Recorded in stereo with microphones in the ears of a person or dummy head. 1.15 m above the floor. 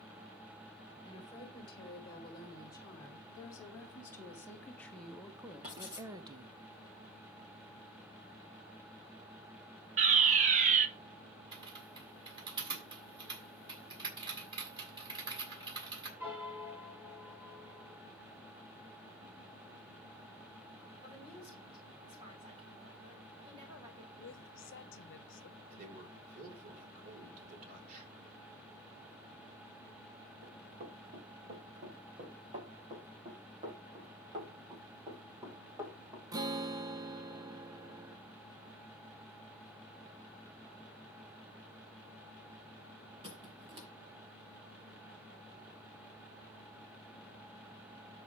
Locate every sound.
1.0 s a woman speaking: 20° left (ahead or behind), 4 m; by 6.6 s 35° right (ahead or behind), 0.8 m
5.6 s writing: 25° right (ahead or behind), 4.5 m
10.0 s a fire alarm: 40° right (ahead or behind), 1.4 m
11.5 s typing on a keyboard: 25° right (ahead or behind), 6 m
16.2 s a piano: 10° right (ahead or behind), 2 m
21.0 s a woman speaking: 30° right (ahead or behind), 4.5 m
24.2 s a woman speaking: 55° left (ahead or behind), 1.1 m
25.7 s a man speaking: 50° right (ahead or behind), 5.5 m
30.4 s running footsteps: 40° right (ahead or behind), 4 m; by 36.2 s 10° right (ahead or behind), 1.6 m
36.3 s a guitar: 20° right (ahead or behind), 0.8 m
43.2 s a squeak: 30° right (ahead or behind), 2.5 m